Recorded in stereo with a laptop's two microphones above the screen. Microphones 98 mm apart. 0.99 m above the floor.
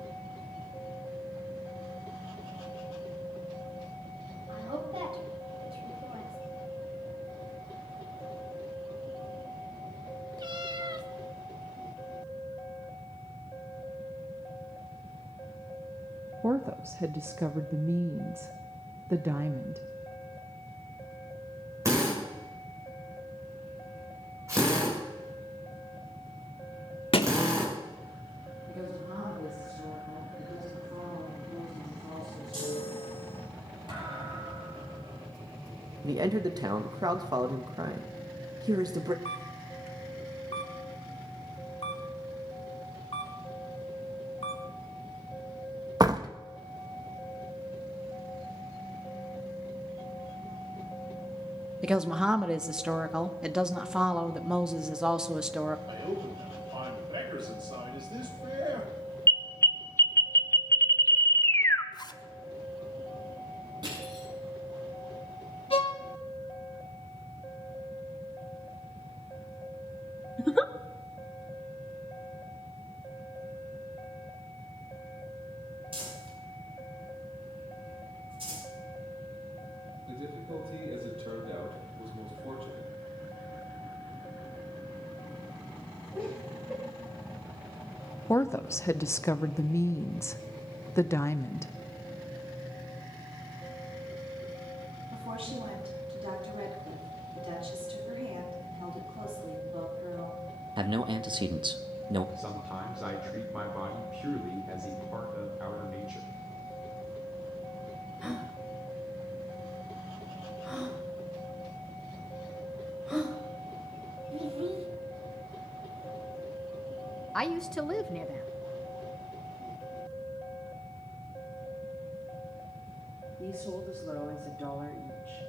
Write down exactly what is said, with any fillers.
I hope that is request. Porthos had discovered the means, the diamond. When he entered the town, crowds followed him crying, "Here is the brick." Because Muhammad is historical, it does not follow that Moses is also historical. I opened them and find the beggars inside. Is this fair? The difficulty, as it turned out, was most fortunate. Porthos had discovered the means, the diamond. Before she went to Doctor Redcliffe, the Duchess took her hand and held it closely above her own. I have no antecedents. No. Sometimes I treat my body purely as a part of outer nature. I used to live near them. These sold as low as a dollar each.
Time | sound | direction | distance
4.5 | a woman speaking | 70° right (ahead or behind) | 5.5 m
10.4 | a cat meowing | 45° right (ahead or behind) | 1.2 m
16.4 | a woman speaking | 25° right (ahead or behind) | 0.6 m
21.9 | a drill | 30° right (ahead or behind) | 5.5 m
27.1 | a thud | 65° left (ahead or behind) | 1.4 m
28.7 | a woman speaking | 40° right (ahead or behind) | 8.5 m
32.5 | a chime | 65° right (ahead or behind) | 6.5 m
33.9 | a thud | 50° right (ahead or behind) | 6.5 m
36.0 | a man speaking | 40° right (ahead or behind) | 1.0 m
39.2 | a camera shutter | 85° left | 1.4 m
46.0 | a door slam | 40° right (ahead or behind) | 0.8 m
51.8 | a woman speaking | 5° right (ahead or behind) | 1.3 m
55.9 | a man speaking | 50° right (ahead or behind) | 5 m
59.3 | an alarm | 25° left (ahead or behind) | 0.8 m
61.9 | a zipper | 45° left (ahead or behind) | 0.7 m
63.8 | crushing | 50° right (ahead or behind) | 9 m
65.7 | a violin | 70° left (ahead or behind) | 1.4 m
70.4 | a giggle | 5° left (ahead or behind) | 0.6 m
75.9 | crumpling | 60° right (ahead or behind) | 7.5 m
80.1 | a man speaking | 75° right (ahead or behind) | 5.5 m
86.2 | laughter | 15° right (ahead or behind) | 6 m
88.3 | a woman speaking | 25° left (ahead or behind) | 0.6 m
95.1 | a woman speaking | 70° right (ahead or behind) | 9 m
100.8 | a man speaking | 55° right (ahead or behind) | 1.2 m
102.3 | a man speaking | 10° right (ahead or behind) | 2.5 m
108.2 | a gasp | 10° right (ahead or behind) | 2.5 m
114.3 | a child speaking | 80° right | 1.6 m
117.3 | a woman speaking | 5° left (ahead or behind) | 0.7 m
123.4 | a woman speaking | 10° left (ahead or behind) | 1.6 m